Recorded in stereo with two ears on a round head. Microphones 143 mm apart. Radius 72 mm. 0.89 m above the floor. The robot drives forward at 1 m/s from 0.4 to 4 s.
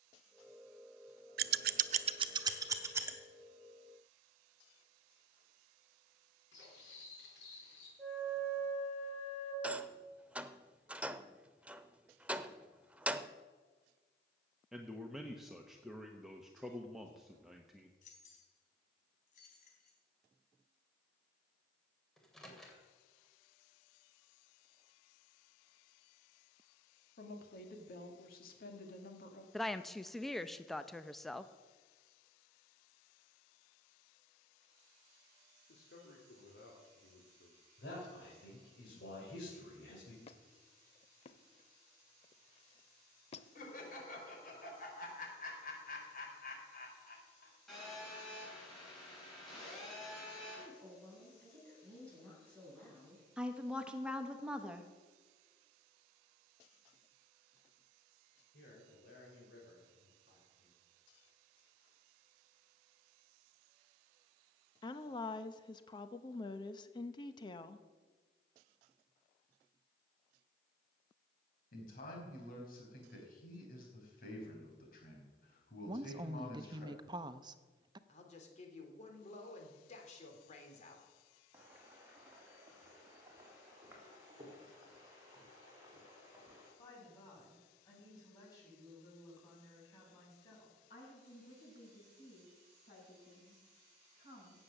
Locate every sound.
1.4 s scissors: 60° right (ahead or behind), 0.5 m; by 3.1 s 15° right (ahead or behind), 1.7 m
6.5 s cutlery clinking: 75° left (ahead or behind), 6 m
8.0 s a flute: 10° left (ahead or behind), 4 m
9.6 s a rattle: 10° right (ahead or behind), 0.6 m
14.7 s a man speaking: centre (ahead or behind), 0.9 m
18.0 s keys jangling: 50° left (ahead or behind), 4 m
22.2 s a microwave: centre (ahead or behind), 3 m
27.2 s a woman speaking: 60° left (ahead or behind), 2 m
29.5 s a woman speaking: centre (ahead or behind), 0.5 m
35.7 s a man speaking: 75° left (ahead or behind), 2 m
37.8 s a man speaking: 75° left (ahead or behind), 4 m
40.3 s a squeak: 40° left (ahead or behind), 0.7 m
43.5 s laughter: 55° left (ahead or behind), 4 m
47.7 s a phone buzzing: centre (ahead or behind), 8 m
50.6 s a woman speaking: 10° left (ahead or behind), 8 m
53.4 s a woman speaking: 5° right (ahead or behind), 1.2 m
58.5 s a man speaking: 75° left (ahead or behind), 4 m
64.8 s a woman speaking: 30° left (ahead or behind), 0.9 m
71.7 s a man speaking: 60° left (ahead or behind), 5 m
75.9 s a woman speaking: 25° right (ahead or behind), 0.6 m
78.1 s a man speaking: 45° left (ahead or behind), 3 m
81.5 s footsteps: 15° right (ahead or behind), 3 m; by 86.7 s 20° right (ahead or behind), 7 m
86.8 s a woman speaking: 20° left (ahead or behind), 6.5 m
90.9 s a woman speaking: 50° left (ahead or behind), 7.5 m